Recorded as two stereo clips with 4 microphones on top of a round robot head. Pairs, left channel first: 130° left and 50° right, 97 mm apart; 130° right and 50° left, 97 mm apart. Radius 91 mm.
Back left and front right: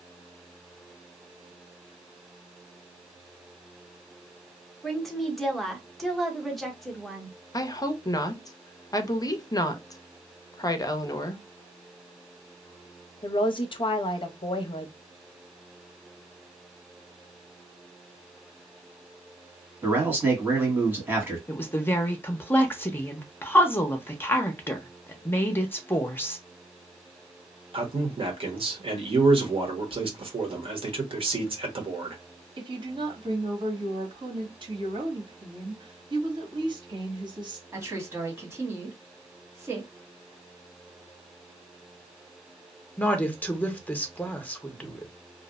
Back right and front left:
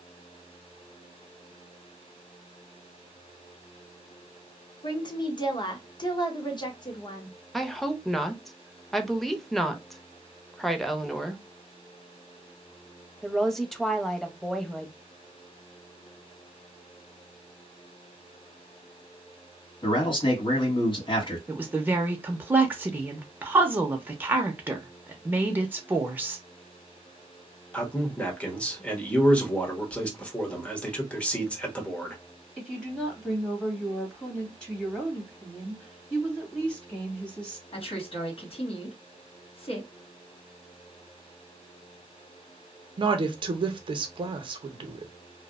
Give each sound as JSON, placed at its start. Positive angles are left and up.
{"t": 4.8, "sound": "a woman speaking", "azimuth_deg": -140, "distance_m": 1.0}
{"t": 7.5, "sound": "a woman speaking", "azimuth_deg": 145, "distance_m": 0.6}
{"t": 13.2, "sound": "a woman speaking", "azimuth_deg": 145, "distance_m": 0.6}
{"t": 19.8, "sound": "a man speaking", "azimuth_deg": -115, "distance_m": 1.6}
{"t": 21.5, "sound": "a woman speaking", "azimuth_deg": 95, "distance_m": 0.6}
{"t": 27.7, "sound": "a man speaking", "azimuth_deg": -55, "distance_m": 1.1}
{"t": 32.6, "sound": "a woman speaking", "azimuth_deg": -50, "distance_m": 1.6}
{"t": 37.7, "sound": "a woman speaking", "azimuth_deg": -110, "distance_m": 1.4}
{"t": 43.0, "sound": "a woman speaking", "azimuth_deg": 60, "distance_m": 0.7}